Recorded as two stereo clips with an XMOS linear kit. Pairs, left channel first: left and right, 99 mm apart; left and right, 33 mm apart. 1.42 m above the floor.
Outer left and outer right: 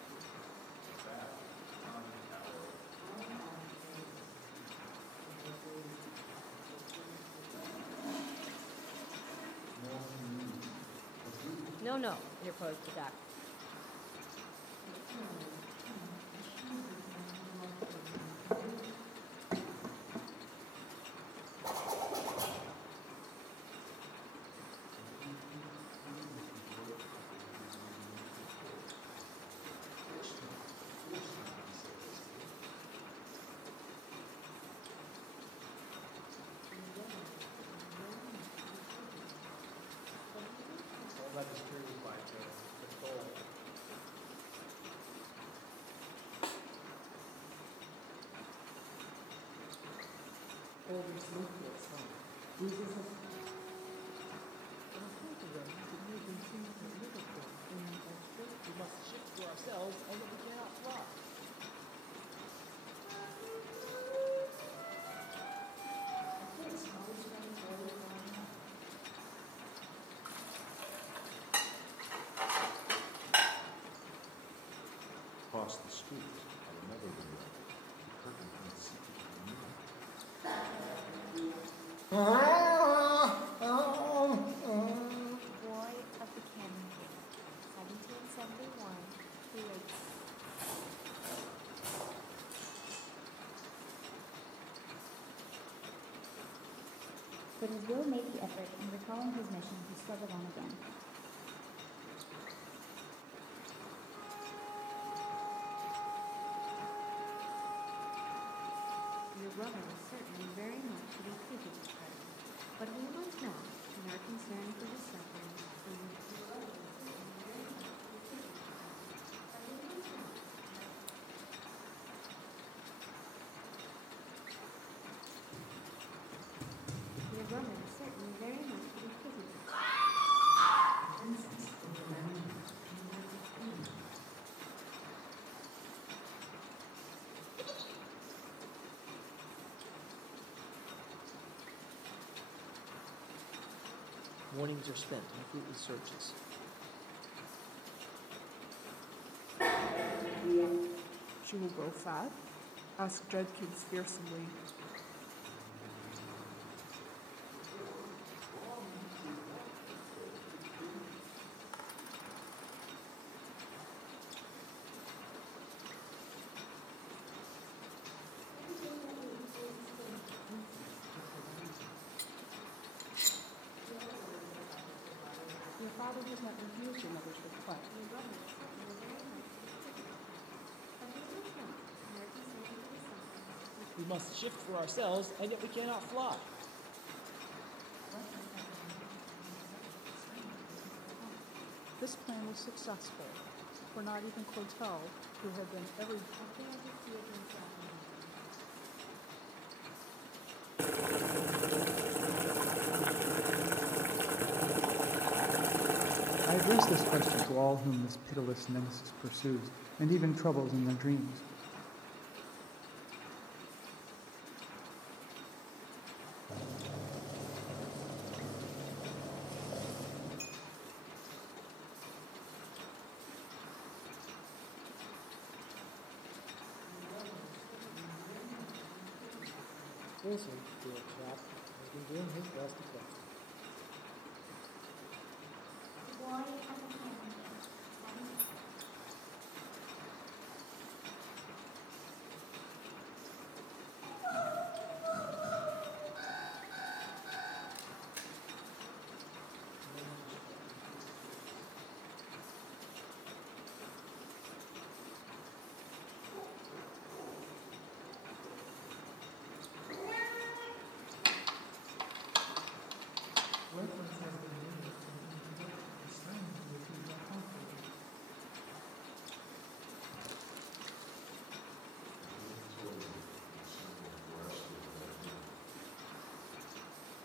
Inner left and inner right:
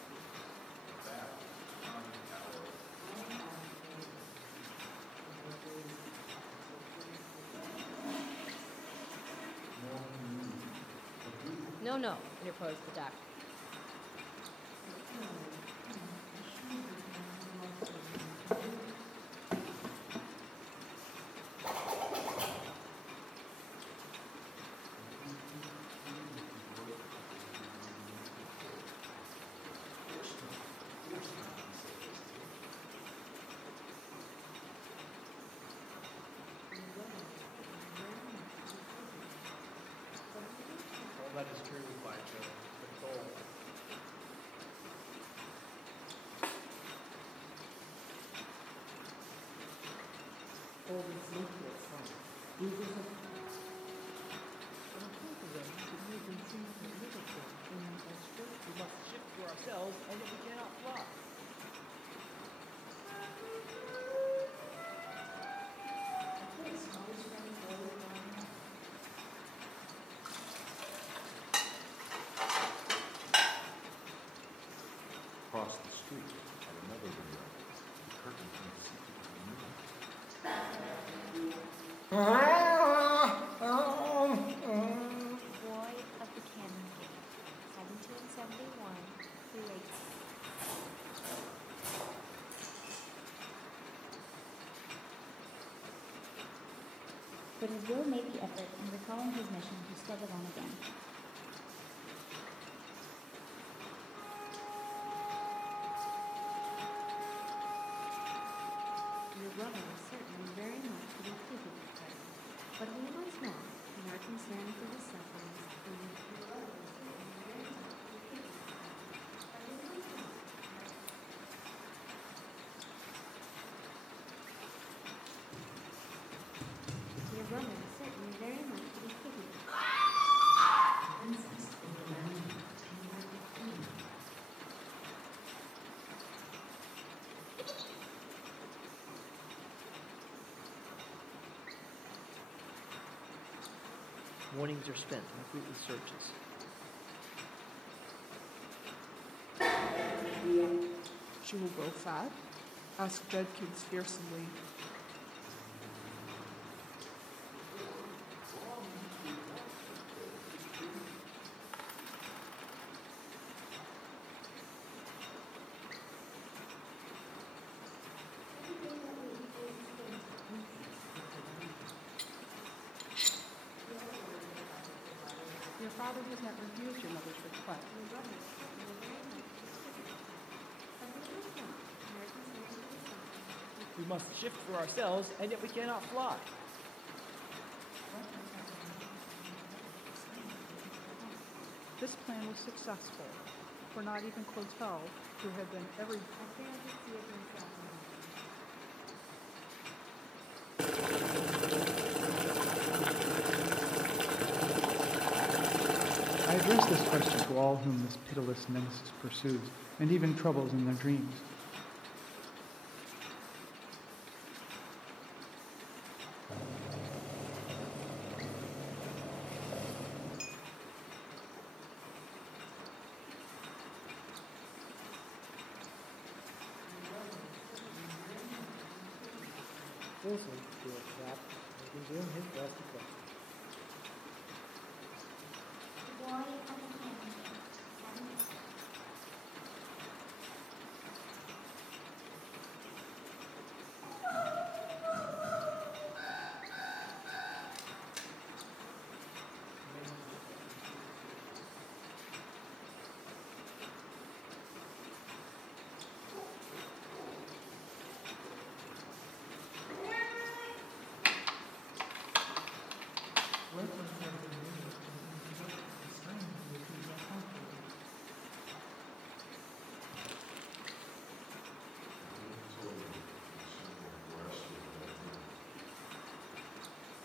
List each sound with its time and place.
0.9 s a man speaking: 50° left (ahead or behind), 6 m
3.0 s a woman speaking: 20° right (ahead or behind), 4.5 m
7.5 s a toilet flushing: 35° left (ahead or behind), 6.5 m
9.8 s a man speaking: 30° left (ahead or behind), 3.5 m
11.8 s a woman speaking: 20° left (ahead or behind), 0.6 m
14.8 s a woman speaking: 45° right (ahead or behind), 8.5 m
17.8 s knocking: 40° right (ahead or behind), 1.2 m
21.6 s a zipper: 45° right (ahead or behind), 3 m
25.0 s a man speaking: 60° left (ahead or behind), 7 m
30.0 s a man speaking: 55° right (ahead or behind), 4.5 m
36.7 s a woman speaking: 60° left (ahead or behind), 1.5 m
41.2 s a man speaking: 50° right (ahead or behind), 1.6 m
46.4 s a snare drum: 80° left, 1.3 m
50.9 s a woman speaking: 80° right, 1.4 m
53.2 s a guitar: 30° right (ahead or behind), 9 m
54.9 s a woman speaking: 20° right (ahead or behind), 1.2 m
58.7 s a man speaking: 55° right (ahead or behind), 0.9 m
63.0 s a flute: 70° left (ahead or behind), 4 m
66.4 s a woman speaking: 30° left (ahead or behind), 5 m
70.2 s dishes clattering: 20° right (ahead or behind), 1.3 m
75.5 s a man speaking: 85° left, 1.2 m
80.4 s a bicycle bell: 45° right (ahead or behind), 3 m
82.1 s crying: 50° left (ahead or behind), 1.1 m
85.5 s a woman speaking: 25° right (ahead or behind), 0.9 m
89.9 s footsteps: 5° right (ahead or behind), 6 m; by 92.4 s 10° left (ahead or behind), 8 m
92.5 s a clink: 60° right (ahead or behind), 7.5 m
97.6 s a woman speaking: 25° right (ahead or behind), 0.8 m
104.1 s a flute: 35° left (ahead or behind), 4 m
109.3 s a woman speaking: 5° left (ahead or behind), 1.3 m
116.2 s a woman speaking: 20° left (ahead or behind), 7 m
121.1 s scissors: 60° right (ahead or behind), 0.7 m
125.3 s tape being pulled: 30° right (ahead or behind), 4 m
127.3 s a woman speaking: 30° right (ahead or behind), 1.6 m
129.7 s a scream: 25° left (ahead or behind), 7.5 m
131.0 s a woman speaking: 35° right (ahead or behind), 7 m
137.6 s a giggle: 10° left (ahead or behind), 1.9 m
144.5 s a man speaking: 55° right (ahead or behind), 0.5 m
149.6 s a bicycle bell: 20° left (ahead or behind), 2.5 m
151.4 s a woman speaking: 25° left (ahead or behind), 0.6 m
155.4 s a microwave: 60° left (ahead or behind), 6.5 m
157.7 s a man speaking: 60° right (ahead or behind), 3.5 m
161.7 s a dropped coin: 50° left (ahead or behind), 1.1 m
168.5 s a woman speaking: 55° left (ahead or behind), 5 m
170.3 s a woman speaking: 30° left (ahead or behind), 1.7 m
172.2 s cutlery clinking: 30° left (ahead or behind), 1.0 m
173.8 s a woman speaking: 50° left (ahead or behind), 5.5 m
175.8 s a woman speaking: 65° left (ahead or behind), 1.0 m
177.9 s a woman speaking: 30° right (ahead or behind), 1.8 m
184.0 s a man speaking: 80° right, 0.5 m
188.1 s a woman speaking: 5° left (ahead or behind), 3 m
192.0 s a woman speaking: 50° left (ahead or behind), 0.6 m
196.4 s a woman speaking: 75° right (ahead or behind), 0.9 m
200.8 s boiling: 25° right (ahead or behind), 0.7 m
206.5 s a man speaking: 35° left (ahead or behind), 0.6 m
216.5 s boiling: 50° left (ahead or behind), 3.5 m
220.4 s a clink: 30° right (ahead or behind), 1.7 m
226.8 s a woman speaking: 75° left (ahead or behind), 4 m
230.2 s a man speaking: 60° left (ahead or behind), 0.9 m
236.1 s a woman speaking: 25° right (ahead or behind), 4.5 m
238.4 s keys jangling: 20° right (ahead or behind), 0.6 m
244.0 s crying: 55° left (ahead or behind), 5 m
246.2 s an alarm clock: 55° right (ahead or behind), 9.5 m
247.8 s a camera shutter: 20° right (ahead or behind), 2 m
249.8 s a man speaking: 70° right (ahead or behind), 9.5 m
256.3 s a cat meowing: 40° left (ahead or behind), 6.5 m
261.2 s typing on a keyboard: 60° right (ahead or behind), 1.0 m
263.7 s a woman speaking: 70° right (ahead or behind), 2 m
270.1 s crumpling: 40° right (ahead or behind), 0.9 m
272.2 s a man speaking: 40° left (ahead or behind), 7 m